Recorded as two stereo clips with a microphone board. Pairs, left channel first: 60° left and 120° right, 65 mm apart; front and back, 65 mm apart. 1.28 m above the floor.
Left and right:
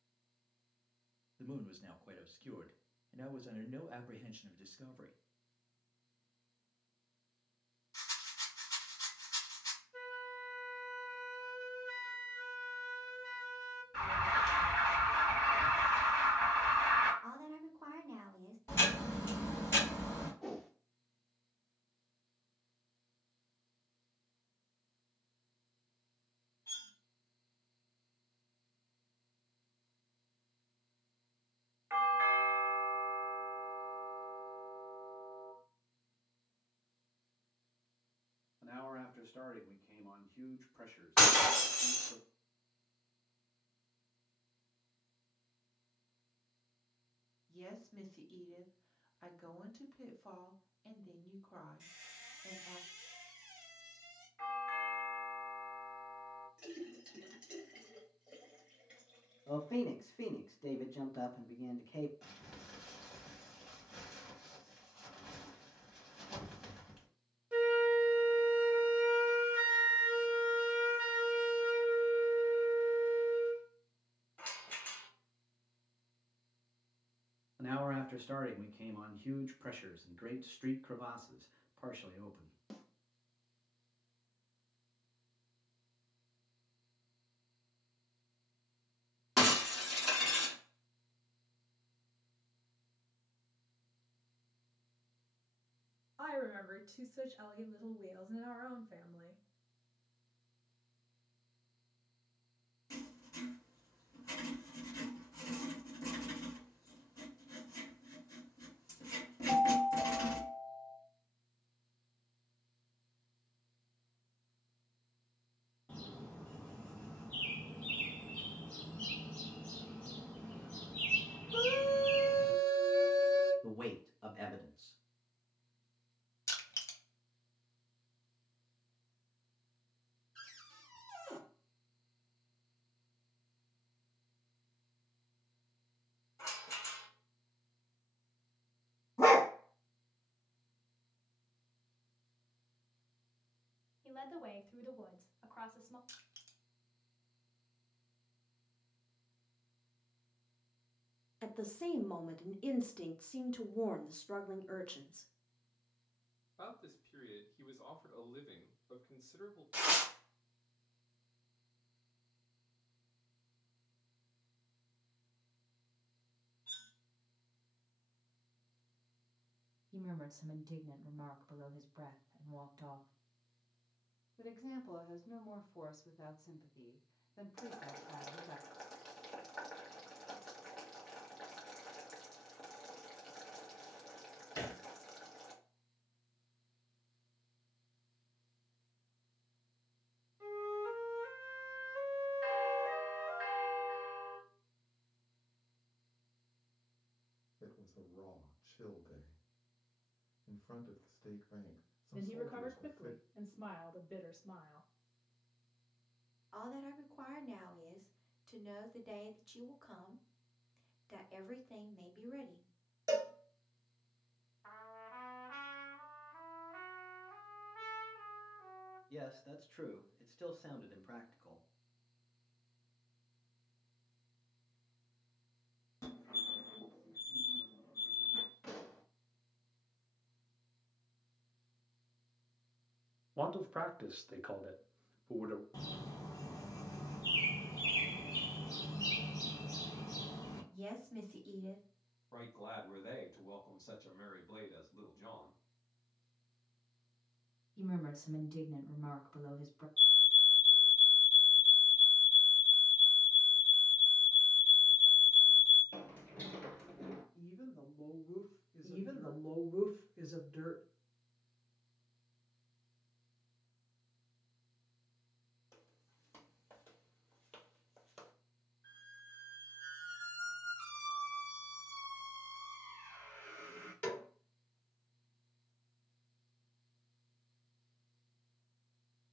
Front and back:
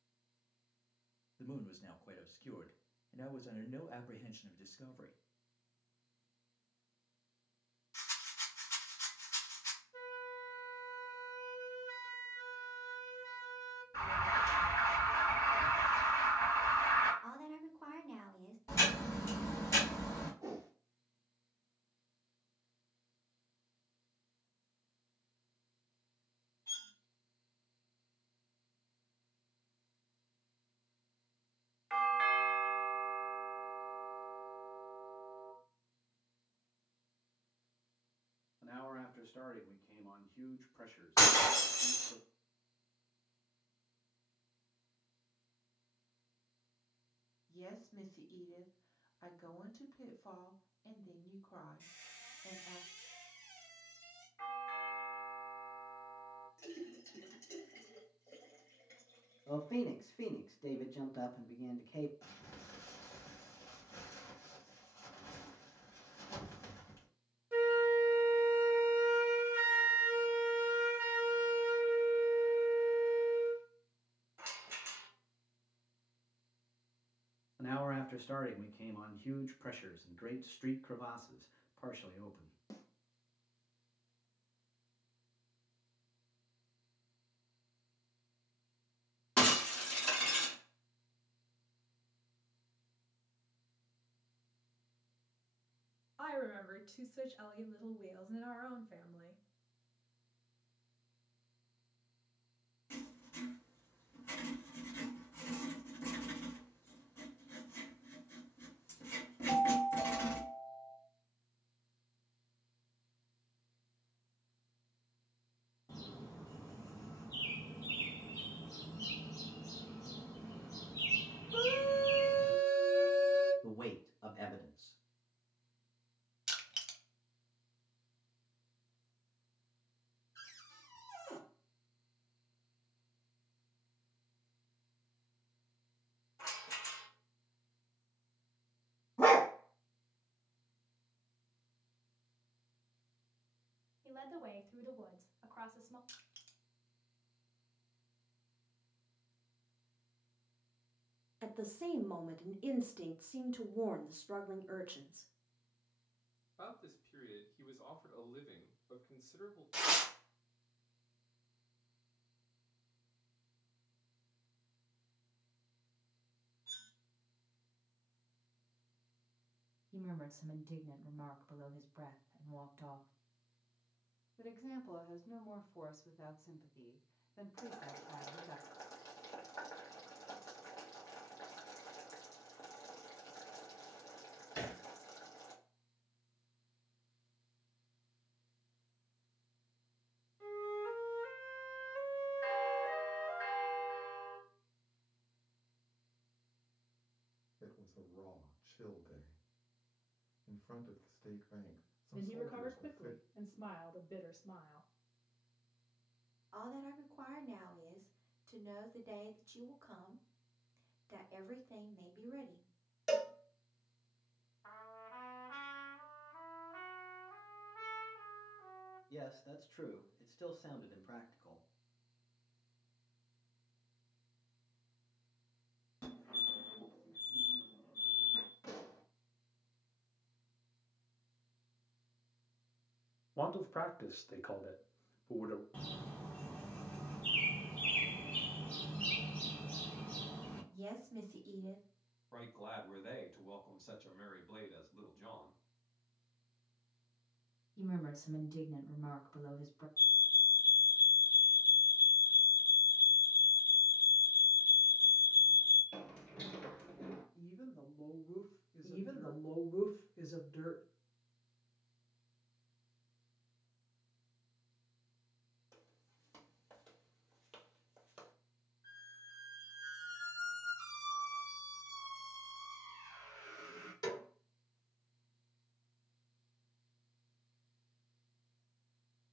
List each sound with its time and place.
1.4 s a man speaking: 50° right, 0.6 m
7.9 s a rattle: 30° left, 1.4 m
9.9 s a flute: 20° right, 0.9 m
13.9 s an alarm: 25° right, 1.5 m
17.2 s a woman speaking: 95° right, 0.9 m
18.7 s ticking: 20° left, 1.7 m
20.4 s a whoosh: 145° left, 0.6 m
26.7 s cutlery clinking: 30° left, 0.9 m
31.9 s a doorbell: 95° right, 0.6 m
38.6 s a man speaking: 15° left, 1.0 m
41.2 s breaking glass: 15° right, 1.8 m
47.5 s a woman speaking: 25° right, 0.9 m
51.8 s a squeak: 45° right, 1.4 m
54.4 s a doorbell: 5° left, 1.6 m
56.6 s a splash: 45° right, 1.1 m
59.5 s a man speaking: 25° left, 0.9 m
62.2 s crumpling: 35° right, 1.3 m
67.5 s a flute: 165° right, 0.5 m
74.4 s a rattle: 130° left, 0.7 m
77.6 s a man speaking: 55° right, 0.6 m
82.7 s a snare drum: 30° right, 0.5 m
89.4 s breaking glass: 35° right, 1.2 m
96.2 s a woman speaking: 90° right, 1.1 m
102.9 s writing: 45° left, 1.7 m
109.5 s a doorbell: 40° right, 1.0 m
115.9 s a bird: 5° right, 1.0 m
121.5 s a scream: 55° left, 0.6 m
123.6 s a man speaking: 25° right, 0.7 m
126.5 s crushing: 100° left, 0.7 m
130.3 s a cupboard door: 15° right, 1.0 m
136.4 s a rattle: 25° left, 1.5 m
139.2 s a dog barking: 50° left, 1.5 m
144.0 s a woman speaking: 135° left, 0.8 m
146.1 s crushing: 135° right, 0.7 m
151.4 s a woman speaking: 130° left, 0.6 m
156.6 s a man speaking: 40° left, 1.6 m
159.7 s tearing paper: 125° right, 0.8 m
166.7 s cutlery clinking: 10° left, 0.7 m
169.9 s a woman speaking: 130° right, 0.6 m
174.4 s a woman speaking: 45° left, 0.8 m
177.6 s boiling: 25° right, 0.8 m
184.6 s a thud: 50° left, 1.6 m
190.4 s a flute: 65° right, 1.1 m
192.4 s a bell: 30° right, 0.9 m
197.6 s a man speaking: 65° left, 0.9 m
202.1 s a woman speaking: 25° right, 1.3 m
206.5 s a woman speaking: 155° left, 0.8 m
213.1 s a cowbell: 90° right, 0.5 m
214.6 s a trumpet: 10° right, 1.8 m
219.1 s a man speaking: 15° right, 0.8 m
226.0 s a fire alarm: 50° left, 1.3 m
228.6 s a pop: 25° right, 1.3 m
233.4 s a man speaking: 50° right, 0.6 m
235.7 s a bird: 60° left, 0.7 m
240.7 s a woman speaking: 165° left, 0.7 m
242.3 s a man speaking: 70° left, 0.9 m
247.8 s a woman speaking: 20° right, 1.6 m
250.0 s a fire alarm: 10° right, 1.3 m
255.9 s footsteps: 60° left, 1.5 m; by 257.2 s 30° right, 1.3 m
257.4 s a woman speaking: 20° left, 1.1 m
258.8 s a woman speaking: 40° right, 0.9 m
265.7 s footsteps: 30° left, 1.9 m; by 268.3 s 165° left, 1.3 m
268.8 s a squeak: 5° left, 1.4 m
274.0 s a snare drum: straight ahead, 1.5 m